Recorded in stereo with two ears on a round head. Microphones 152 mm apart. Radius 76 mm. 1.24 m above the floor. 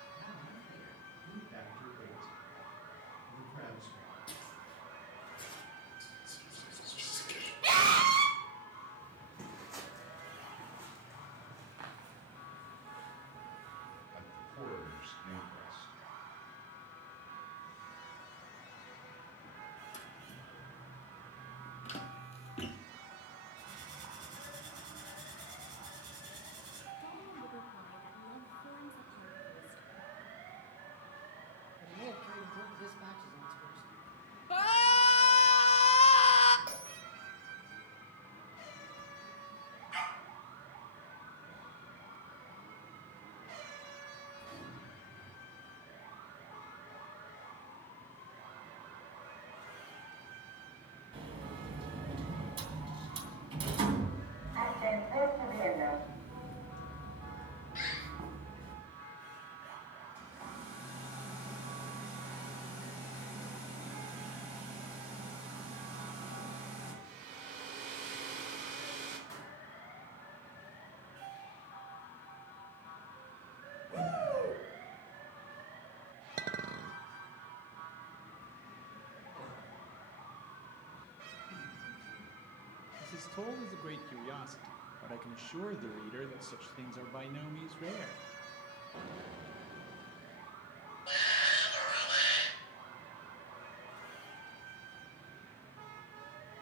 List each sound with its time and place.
0.1 s a man speaking: 80° left, 4.5 m
1.5 s a man speaking: 15° left (ahead or behind), 7.5 m
4.3 s footsteps: 30° left (ahead or behind), 3 m
6.0 s whispering: 80° left, 4 m
7.6 s a scream: 30° right (ahead or behind), 4 m
9.0 s footsteps: 10° left (ahead or behind), 3 m; by 14.0 s 40° right (ahead or behind), 5 m
14.1 s a man speaking: 30° right (ahead or behind), 6.5 m
19.9 s footsteps: 45° left (ahead or behind), 2.5 m; by 22.8 s 35° left (ahead or behind), 1.5 m
23.6 s cutlery clinking: 25° right (ahead or behind), 7 m
27.0 s a woman speaking: 70° left (ahead or behind), 2 m
31.8 s a man speaking: 5° right (ahead or behind), 2 m
34.5 s a shout: 35° left (ahead or behind), 0.8 m
36.7 s a bell: 10° right (ahead or behind), 5.5 m
39.9 s a dog barking: 5° left (ahead or behind), 7.5 m
44.3 s a gunshot: 5° left (ahead or behind), 6.5 m
51.1 s a sliding door: 30° right (ahead or behind), 3 m
57.8 s a bird: 55° left (ahead or behind), 3 m
60.1 s a hair dryer: 10° right (ahead or behind), 9 m
67.0 s a hair dryer: 45° right (ahead or behind), 4 m
69.3 s a pop: 20° left (ahead or behind), 5 m
73.9 s a shout: 15° right (ahead or behind), 8 m
76.4 s a clink: 50° right (ahead or behind), 0.6 m
79.3 s laughter: centre (ahead or behind), 4.5 m
83.0 s a man speaking: 5° left (ahead or behind), 1.3 m
88.9 s an explosion: 30° right (ahead or behind), 0.9 m
91.1 s a shout: 35° left (ahead or behind), 2.5 m